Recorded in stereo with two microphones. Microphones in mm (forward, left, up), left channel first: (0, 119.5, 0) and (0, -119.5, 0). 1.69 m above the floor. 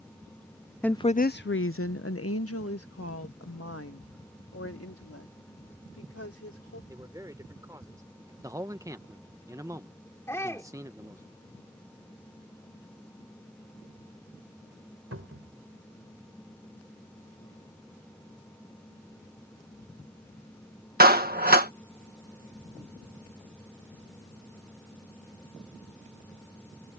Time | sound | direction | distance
0.8 | a woman speaking | 5° left (ahead or behind) | ?
6.9 | a man speaking | 15° right (ahead or behind) | ?
8.4 | a man speaking | 15° right (ahead or behind) | ?
10.3 | a shout | 10° left (ahead or behind) | ?
15.1 | a cupboard door | 75° right (ahead or behind) | ?
21.0 | a clap | 40° right (ahead or behind) | ?